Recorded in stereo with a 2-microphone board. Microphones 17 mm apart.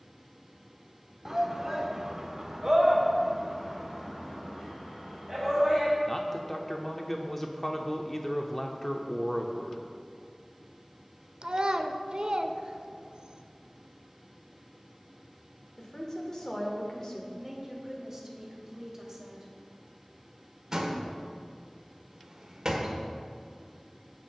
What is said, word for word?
Not that Doctor Monaghan was a prodigal either of laughter or of wit. The fruits of the soil were consumed. Make your goodness to be complete, I said.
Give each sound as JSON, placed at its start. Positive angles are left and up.
{"t": 1.2, "sound": "a shout", "side_deg": -25, "distance_m": 1.1}
{"t": 6.1, "sound": "a man speaking", "side_deg": 15, "distance_m": 0.7}
{"t": 11.4, "sound": "a child speaking", "side_deg": -60, "distance_m": 0.7}
{"t": 15.8, "sound": "a woman speaking", "side_deg": 35, "distance_m": 1.7}
{"t": 17.3, "sound": "a woman speaking", "side_deg": -15, "distance_m": 2.5}
{"t": 20.7, "sound": "a door slam", "side_deg": -35, "distance_m": 1.2}